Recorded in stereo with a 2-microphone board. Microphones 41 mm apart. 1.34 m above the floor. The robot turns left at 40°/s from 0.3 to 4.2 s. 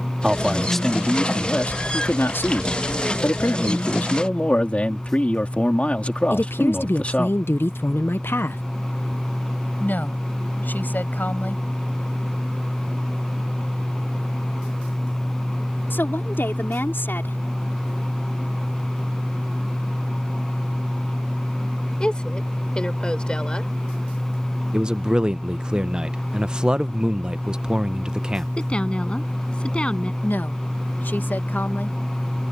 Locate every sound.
0.2 s a man speaking: 170° right; by 7.3 s 35° left
6.3 s a woman speaking: 80° left
9.8 s a woman speaking: 55° left (ahead or behind)
15.9 s a woman speaking: 65° left (ahead or behind)
22.0 s a woman speaking: 25° left (ahead or behind)
24.7 s a man speaking: 25° right (ahead or behind)
28.6 s a woman speaking: 30° left (ahead or behind)
30.2 s a woman speaking: 60° left (ahead or behind)